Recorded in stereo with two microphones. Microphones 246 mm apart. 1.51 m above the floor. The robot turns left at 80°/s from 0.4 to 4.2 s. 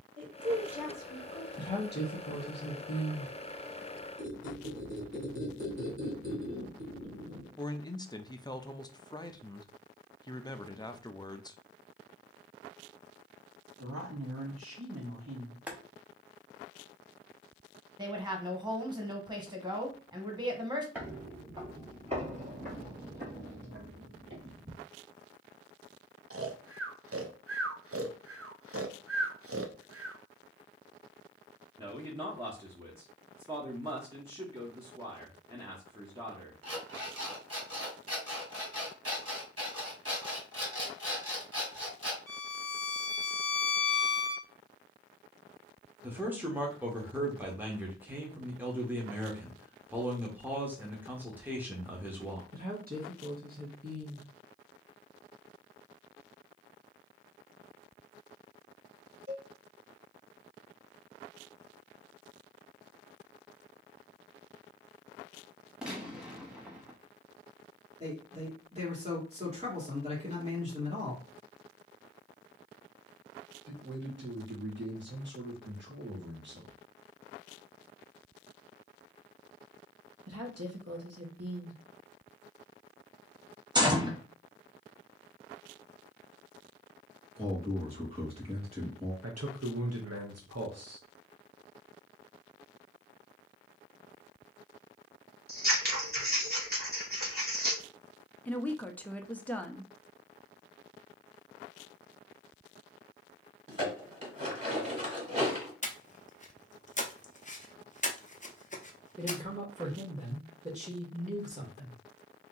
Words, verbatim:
How difficult is it then? For an instant he felt almost frightened. He remembered it afterwards. They would have no homes and no place to go, and would be at the mercy. No, he had not lost his wits. His father must and should go to the squire and ask for his daughter. The first remark overheard by Lanyard came from the elderly American, following a pause and a consultation of his walk. But how difficult has it been? They, they, they were so, so troublesome that I could not manage them at all. Dick waited till he could regain some sort of control over himself. But how difficult has it been? All doors were closed against him. I took the wounded man's pulse. In a week or two it was done. It had come up for him then that she knew something.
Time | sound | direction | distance
0.2 | a woman speaking | 35° right (ahead or behind) | 1.9 m
1.6 | a woman speaking | 165° left | 1.6 m
4.2 | a squeak | 55° right (ahead or behind) | 2.0 m
7.6 | a man speaking | 15° left (ahead or behind) | 0.5 m
13.8 | a woman speaking | 80° right | 1.5 m
15.7 | boiling | 5° right (ahead or behind) | 0.8 m
18.0 | a woman speaking | 15° right (ahead or behind) | 1.4 m
20.9 | footsteps | 5° right (ahead or behind) | 2.0 m
26.3 | snoring | 65° right (ahead or behind) | 0.6 m
31.8 | a man speaking | 20° right (ahead or behind) | 1.2 m
36.6 | an alarm clock | 70° right (ahead or behind) | 3 m
42.3 | a violin | 40° right (ahead or behind) | 2.5 m
46.0 | a man speaking | 5° right (ahead or behind) | 1.1 m
52.5 | a woman speaking | 35° right (ahead or behind) | 1.3 m
59.3 | a cowbell | 55° right (ahead or behind) | 2 m
65.8 | a gunshot | 5° right (ahead or behind) | 1.2 m
68.0 | a man speaking | 25° right (ahead or behind) | 2.5 m
73.7 | a man speaking | 45° right (ahead or behind) | 1.8 m
80.3 | a woman speaking | 75° right (ahead or behind) | 1.4 m
83.8 | a gunshot | 15° right (ahead or behind) | 0.8 m
87.4 | a man speaking | 25° right (ahead or behind) | 2.5 m
89.2 | a man speaking | 85° right | 0.9 m
95.5 | scissors | 40° right (ahead or behind) | 1.9 m
98.5 | a woman speaking | 5° left (ahead or behind) | 0.7 m
103.7 | dishes clattering | 30° right (ahead or behind) | 2.5 m
105.8 | breathing | 30° left (ahead or behind) | 0.7 m
109.2 | a man speaking | 30° right (ahead or behind) | 1.7 m